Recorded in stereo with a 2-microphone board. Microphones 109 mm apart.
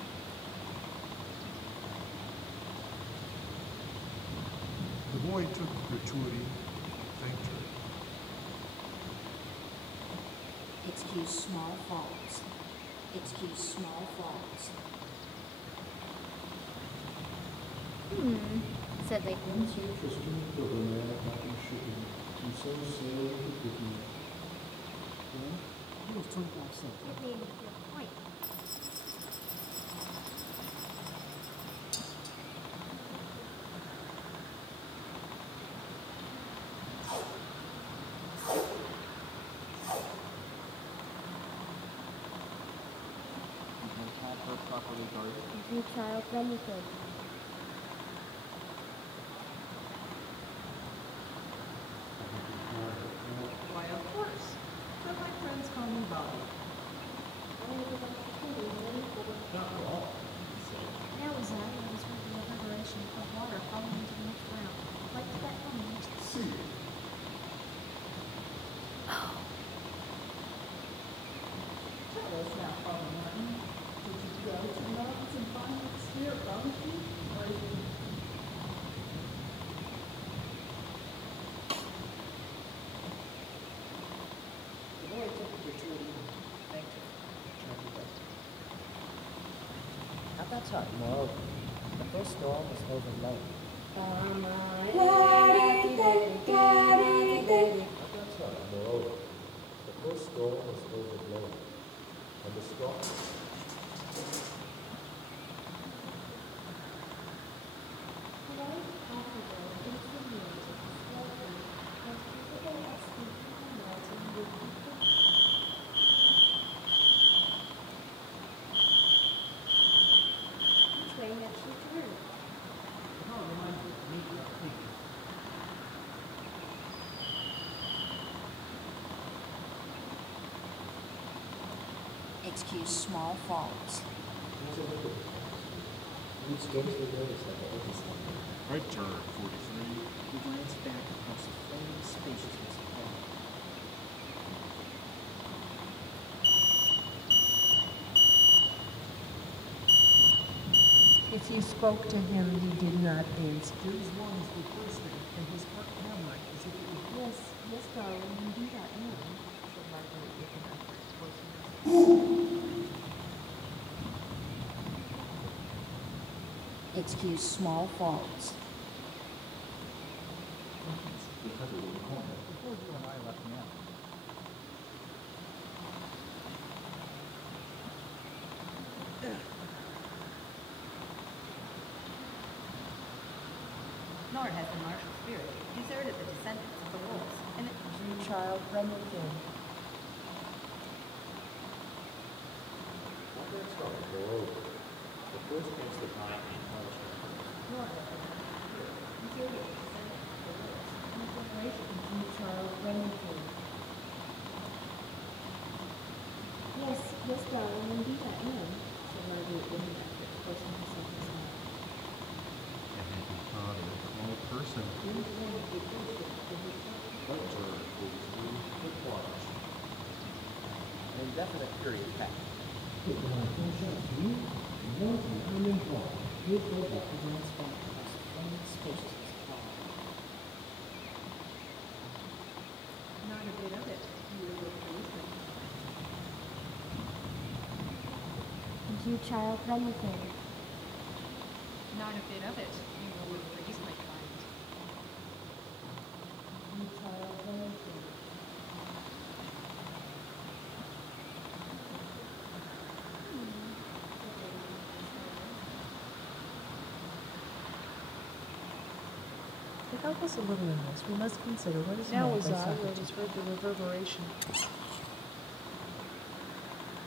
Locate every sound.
5.1 s a man speaking: 30° left (ahead or behind), 1.8 m
10.8 s a woman speaking: 65° left (ahead or behind), 2.5 m
13.1 s a woman speaking: 55° left (ahead or behind), 3.5 m
18.1 s a woman speaking: 5° left (ahead or behind), 1.1 m
19.4 s a man speaking: 75° left (ahead or behind), 8.5 m
25.3 s a man speaking: 55° left (ahead or behind), 1.8 m
27.1 s a woman speaking: 20° left (ahead or behind), 2.5 m
28.4 s keys jangling: 45° right (ahead or behind), 0.9 m
31.9 s dishes clattering: 45° left (ahead or behind), 4 m
37.0 s tape being pulled: 40° left (ahead or behind), 4.5 m
43.8 s a man speaking: 55° right (ahead or behind), 1.8 m
45.5 s a woman speaking: 15° left (ahead or behind), 1.0 m
52.2 s a man speaking: 80° left, 8 m
53.7 s a woman speaking: 30° left (ahead or behind), 3.5 m
57.6 s a woman speaking: 30° left (ahead or behind), 6 m
59.4 s a man speaking: 70° left (ahead or behind), 3 m
61.1 s a woman speaking: 35° left (ahead or behind), 3.5 m
66.2 s a man speaking: 70° left (ahead or behind), 10 m
69.1 s whispering: 10° right (ahead or behind), 0.9 m
72.1 s a woman speaking: 60° left (ahead or behind), 7.5 m
81.7 s a snare drum: 70° right (ahead or behind), 1.7 m
85.0 s a man speaking: 35° left (ahead or behind), 6 m
90.4 s a man speaking: 40° left (ahead or behind), 1.6 m
94.0 s singing: 65° right (ahead or behind), 1.0 m
98.0 s a man speaking: 40° left (ahead or behind), 6 m
103.0 s a cupboard door: 55° left (ahead or behind), 9 m
108.5 s a woman speaking: 45° left (ahead or behind), 6.5 m
115.0 s a fire alarm: 25° left (ahead or behind), 3.5 m
121.0 s a woman speaking: 75° left (ahead or behind), 5 m
123.2 s a man speaking: 35° left (ahead or behind), 3.5 m
126.9 s a bird: 50° left (ahead or behind), 8 m
132.4 s a woman speaking: 5° left (ahead or behind), 1.4 m
134.6 s a man speaking: 60° left (ahead or behind), 8.5 m
138.7 s a man speaking: centre (ahead or behind), 1.8 m
140.3 s a man speaking: 30° left (ahead or behind), 3.5 m
146.4 s an alarm: 40° right (ahead or behind), 1.0 m
151.3 s a woman speaking: 35° right (ahead or behind), 1.6 m
153.8 s a woman speaking: 20° right (ahead or behind), 2.5 m
157.1 s a woman speaking: 25° left (ahead or behind), 2.5 m
161.8 s a shout: 30° left (ahead or behind), 1.3 m
166.9 s a woman speaking: 35° right (ahead or behind), 1.1 m
170.8 s a man speaking: 55° left (ahead or behind), 8 m
172.5 s a man speaking: 30° left (ahead or behind), 1.2 m
179.2 s a gasp: 5° left (ahead or behind), 1.0 m
184.3 s a woman speaking: 10° right (ahead or behind), 2 m
187.8 s a woman speaking: centre (ahead or behind), 1.7 m
193.3 s a man speaking: 45° left (ahead or behind), 8 m
195.8 s a man speaking: 60° left (ahead or behind), 7 m
197.7 s a woman speaking: 75° left (ahead or behind), 8.5 m
201.9 s a woman speaking: 25° left (ahead or behind), 4.5 m
206.8 s a woman speaking: 70° left (ahead or behind), 3.5 m
212.9 s a man speaking: 10° right (ahead or behind), 2.5 m
215.0 s a woman speaking: 50° left (ahead or behind), 5 m
217.3 s a man speaking: 70° left (ahead or behind), 6.5 m
221.1 s a man speaking: 40° left (ahead or behind), 1.7 m
223.1 s a man speaking: 75° left (ahead or behind), 5 m
227.1 s a man speaking: 50° left (ahead or behind), 5.5 m
233.2 s a woman speaking: 25° left (ahead or behind), 3.5 m
238.9 s a woman speaking: 5° left (ahead or behind), 1.9 m
241.9 s a woman speaking: 10° left (ahead or behind), 2.5 m
246.5 s a woman speaking: 40° left (ahead or behind), 7 m
253.2 s a woman speaking: 35° left (ahead or behind), 5.5 m
259.9 s a woman speaking: 25° right (ahead or behind), 1.1 m
262.1 s a woman speaking: 10° right (ahead or behind), 1.2 m
264.4 s a squeak: 55° left (ahead or behind), 0.6 m